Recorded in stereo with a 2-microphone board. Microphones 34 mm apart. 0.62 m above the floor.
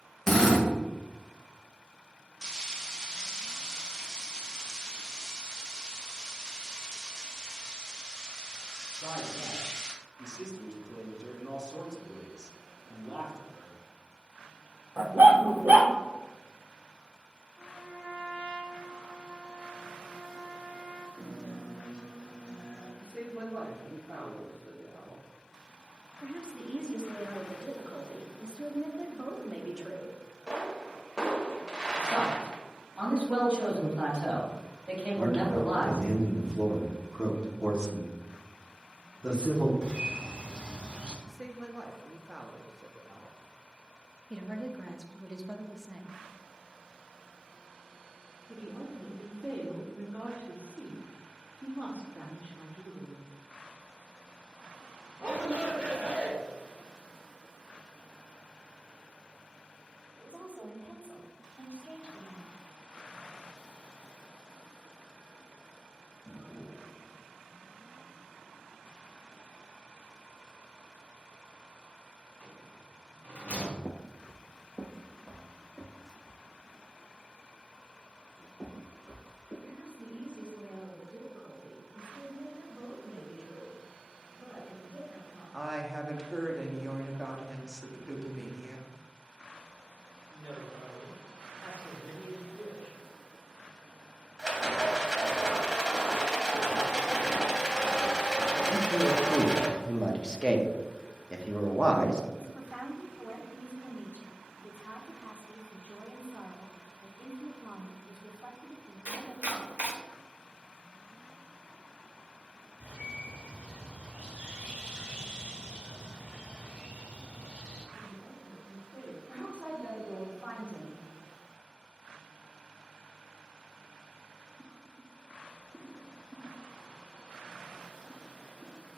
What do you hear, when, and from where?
0.3 s a drill: 15° left (ahead or behind), 1.4 m
2.4 s frying: 15° left (ahead or behind), 0.7 m
8.9 s a man speaking: 30° right (ahead or behind), 1.3 m
15.0 s a dog barking: 70° right (ahead or behind), 0.6 m
17.6 s a trumpet: 35° left (ahead or behind), 1.4 m
21.2 s a guitar: 20° right (ahead or behind), 1.5 m
23.0 s a man speaking: 20° left (ahead or behind), 1.2 m
26.2 s a woman speaking: 25° right (ahead or behind), 0.8 m
30.5 s a pop: 15° left (ahead or behind), 0.8 m
31.9 s a man speaking: 30° right (ahead or behind), 1.6 m
35.2 s a man speaking: 25° left (ahead or behind), 1.1 m
39.8 s a bird: 25° right (ahead or behind), 0.7 m
41.2 s a man speaking: 5° right (ahead or behind), 0.5 m
44.3 s a woman speaking: 10° left (ahead or behind), 0.6 m
48.5 s a woman speaking: 45° left (ahead or behind), 1.6 m
55.2 s a shout: 40° right (ahead or behind), 1.9 m
60.2 s a woman speaking: 35° left (ahead or behind), 1.4 m
66.2 s a drawer: 45° right (ahead or behind), 1.2 m
72.4 s a rattle: 50° left (ahead or behind), 1.9 m
73.8 s footsteps: 20° left (ahead or behind), 0.6 m; by 79.5 s 5° right (ahead or behind), 4.5 m
79.6 s a woman speaking: 25° right (ahead or behind), 1.9 m
85.5 s a woman speaking: centre (ahead or behind), 0.7 m
90.3 s a woman speaking: 50° left (ahead or behind), 1.4 m
94.4 s a rattle: 10° right (ahead or behind), 0.9 m
98.7 s a man speaking: 25° left (ahead or behind), 0.6 m
102.4 s a woman speaking: 60° left (ahead or behind), 1.0 m
109.0 s chopping: 55° right (ahead or behind), 0.7 m
112.8 s a bird: 35° right (ahead or behind), 1.4 m
117.9 s a woman speaking: 65° left (ahead or behind), 1.3 m
119.3 s a woman speaking: 35° left (ahead or behind), 1.4 m
124.6 s boiling: 25° left (ahead or behind), 0.7 m